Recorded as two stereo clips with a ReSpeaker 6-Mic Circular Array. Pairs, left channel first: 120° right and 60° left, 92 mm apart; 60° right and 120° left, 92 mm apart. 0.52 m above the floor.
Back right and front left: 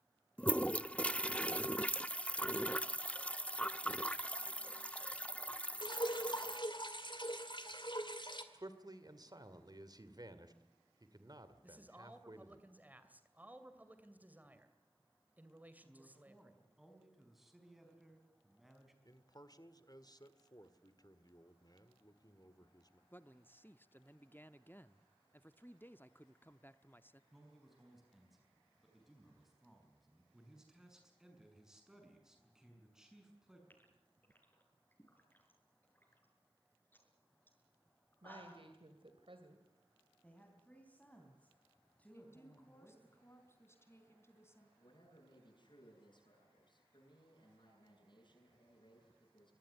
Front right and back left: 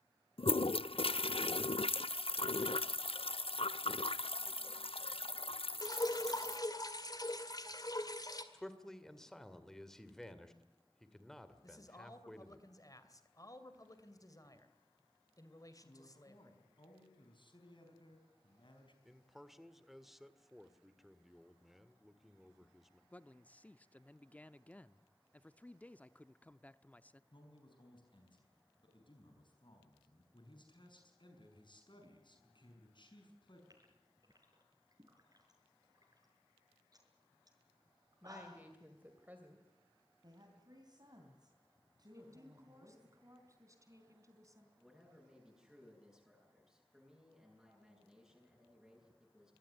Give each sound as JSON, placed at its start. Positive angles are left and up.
{"t": 0.4, "sound": "a toilet flushing", "azimuth_deg": -40, "distance_m": 0.6}
{"t": 5.8, "sound": "dripping", "azimuth_deg": -100, "distance_m": 2.0}
{"t": 8.5, "sound": "a man speaking", "azimuth_deg": 25, "distance_m": 2.0}
{"t": 11.6, "sound": "a man speaking", "azimuth_deg": -10, "distance_m": 2.5}
{"t": 15.8, "sound": "a man speaking", "azimuth_deg": -25, "distance_m": 4.5}
{"t": 19.1, "sound": "a man speaking", "azimuth_deg": -155, "distance_m": 1.7}
{"t": 23.1, "sound": "a man speaking", "azimuth_deg": -105, "distance_m": 0.6}
{"t": 27.3, "sound": "a man speaking", "azimuth_deg": -25, "distance_m": 5.0}
{"t": 30.3, "sound": "a man speaking", "azimuth_deg": -25, "distance_m": 6.5}
{"t": 33.7, "sound": "a gasp", "azimuth_deg": 170, "distance_m": 6.0}
{"t": 38.2, "sound": "a woman speaking", "azimuth_deg": 50, "distance_m": 2.5}
{"t": 40.2, "sound": "a woman speaking", "azimuth_deg": 165, "distance_m": 4.0}
{"t": 42.1, "sound": "a woman speaking", "azimuth_deg": 175, "distance_m": 4.0}
{"t": 44.8, "sound": "a man speaking", "azimuth_deg": -155, "distance_m": 9.0}